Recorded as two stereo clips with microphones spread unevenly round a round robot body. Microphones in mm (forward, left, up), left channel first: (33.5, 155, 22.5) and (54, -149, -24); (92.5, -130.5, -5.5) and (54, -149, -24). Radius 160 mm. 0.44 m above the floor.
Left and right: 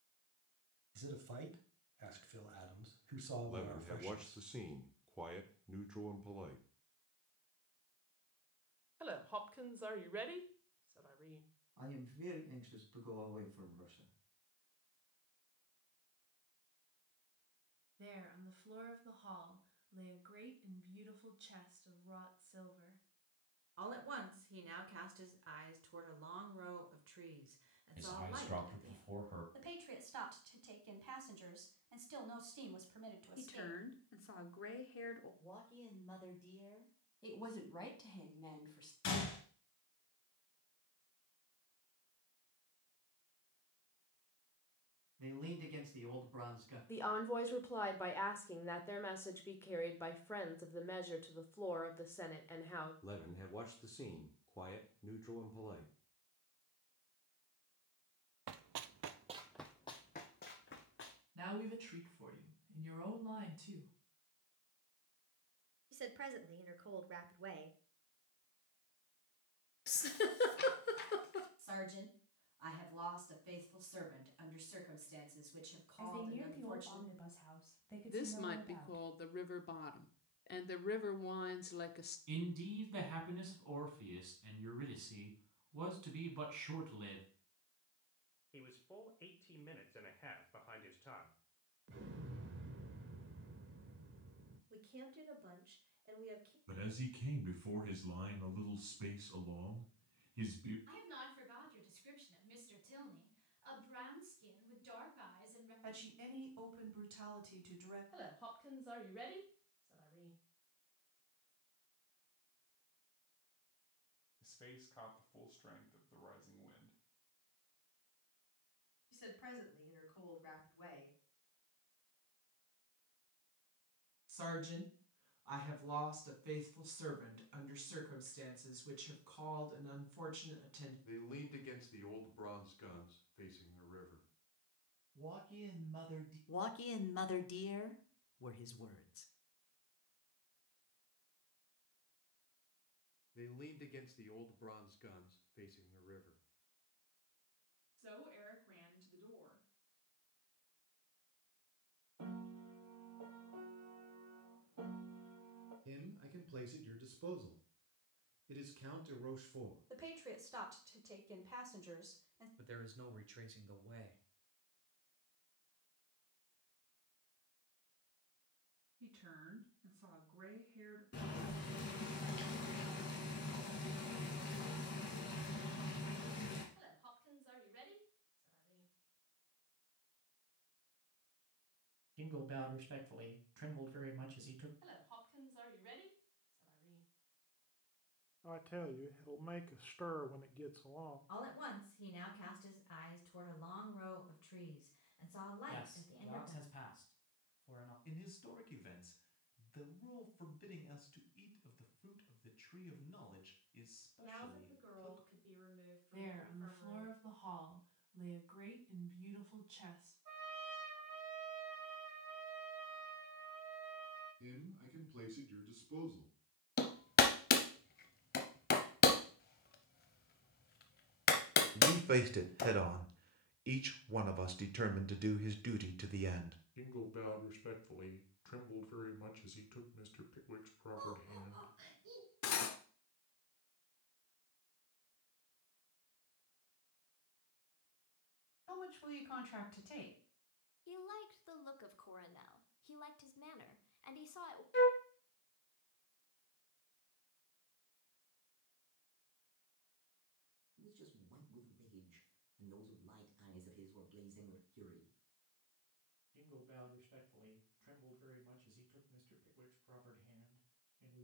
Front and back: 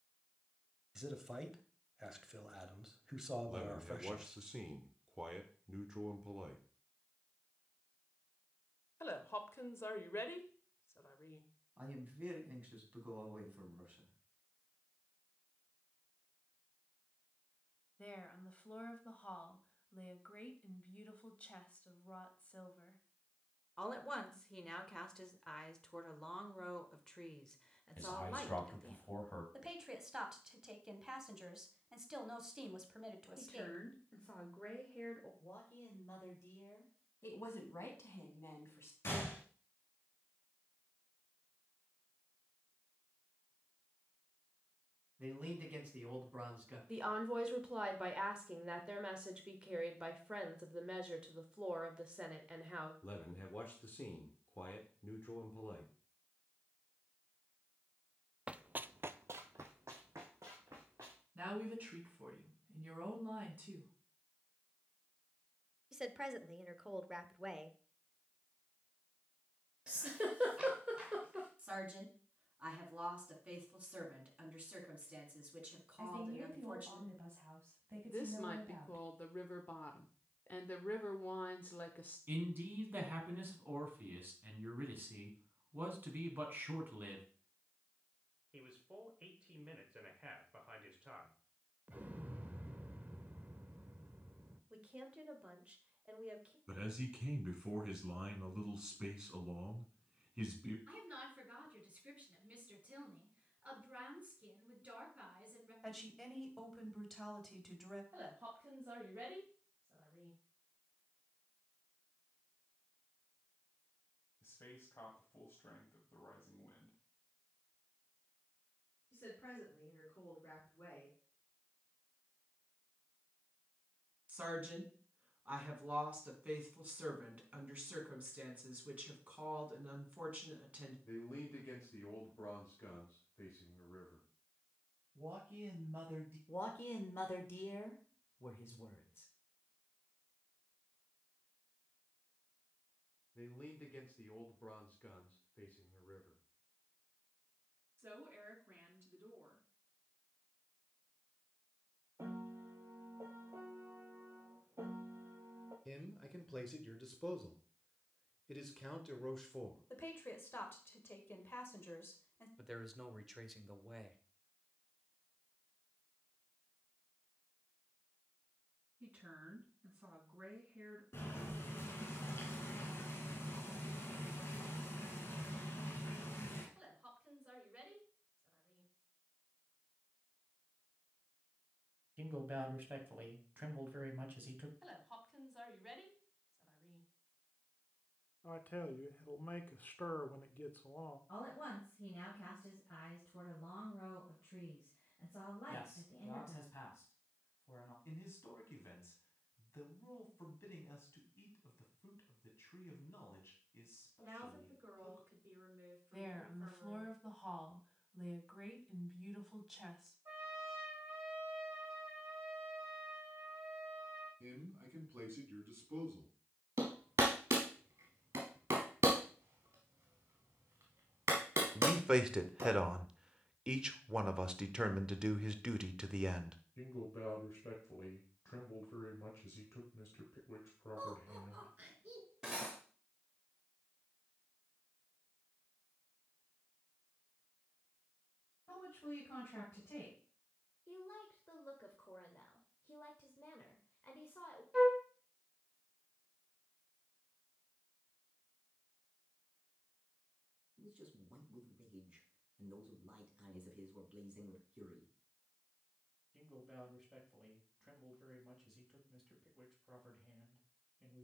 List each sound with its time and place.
0.9 s a man speaking: 80° right, 1.8 m
3.5 s a man speaking: 155° right, 0.8 m
9.0 s a woman speaking: 10° right, 1.2 m
11.8 s a man speaking: 110° right, 4 m
18.0 s a woman speaking: 35° right, 2.0 m
23.8 s a woman speaking: 65° right, 1.5 m
28.0 s a man speaking: 25° right, 2.5 m
29.5 s a woman speaking: 80° right, 2 m
33.4 s a woman speaking: 125° left, 1.0 m
35.4 s a man speaking: 10° left, 1.6 m
37.2 s a woman speaking: 15° left, 2.5 m
39.0 s a gunshot: 60° left, 2 m
45.2 s a man speaking: 115° right, 4.5 m
46.9 s a woman speaking: 175° right, 0.9 m
53.0 s a man speaking: 10° left, 1.1 m
58.5 s running footsteps: 75° right, 0.7 m; by 61.2 s 145° left, 1.7 m
61.4 s a woman speaking: 110° right, 4 m
65.9 s a woman speaking: 100° right, 1.0 m
69.9 s a giggle: 155° left, 0.8 m
71.6 s a woman speaking: 105° right, 5 m
76.0 s a woman speaking: straight behind, 2 m
78.1 s a woman speaking: 75° left, 0.7 m
82.3 s a man speaking: 120° right, 3 m
88.5 s a man speaking: straight behind, 1.3 m
91.9 s an explosion: 130° right, 0.8 m
94.7 s a woman speaking: 130° right, 1.7 m
96.7 s a man speaking: 90° right, 4.5 m
100.9 s a woman speaking: 100° right, 5.5 m
105.8 s a woman speaking: 70° right, 3 m
108.1 s a woman speaking: 170° right, 1.6 m
114.4 s a man speaking: 15° left, 2 m
119.1 s a woman speaking: 75° left, 3.5 m
124.3 s a woman speaking: 110° right, 4 m
131.1 s a man speaking: 70° left, 1.9 m
135.2 s a man speaking: 145° right, 2 m
136.5 s a man speaking: 70° left, 0.9 m
143.3 s a man speaking: 90° left, 1.0 m
148.0 s a woman speaking: 130° right, 5 m
152.2 s a piano: 135° right, 1.7 m
155.8 s a man speaking: 70° right, 1.3 m
159.9 s a woman speaking: 15° right, 2 m
162.6 s a man speaking: 90° right, 1.4 m
169.0 s a woman speaking: 115° right, 5 m
171.1 s boiling: 35° left, 2 m
176.8 s a woman speaking: 105° right, 5.5 m
182.2 s a man speaking: 125° right, 3 m
184.8 s a woman speaking: 75° right, 3 m
188.4 s a man speaking: 5° right, 0.8 m
191.3 s a woman speaking: 75° left, 1.7 m
195.7 s a man speaking: 25° left, 2.5 m
198.1 s a man speaking: 30° left, 2.5 m
204.2 s a woman speaking: 135° right, 4.5 m
206.1 s a woman speaking: 75° right, 3.5 m
210.2 s a trumpet: 130° right, 5 m
214.4 s a man speaking: 140° right, 3.5 m
216.8 s hammering: 155° left, 0.6 m
221.8 s a man speaking: 120° right, 1.0 m
226.8 s a man speaking: 70° left, 1.8 m
231.0 s laughter: 120° right, 5.5 m
232.4 s cutlery clinking: 140° left, 0.6 m
238.7 s a woman speaking: 90° left, 3 m
240.9 s a woman speaking: 95° left, 1.0 m
244.7 s a flute: 150° left, 0.8 m
250.8 s a man speaking: 105° right, 4.5 m
256.3 s a man speaking: 85° right, 3 m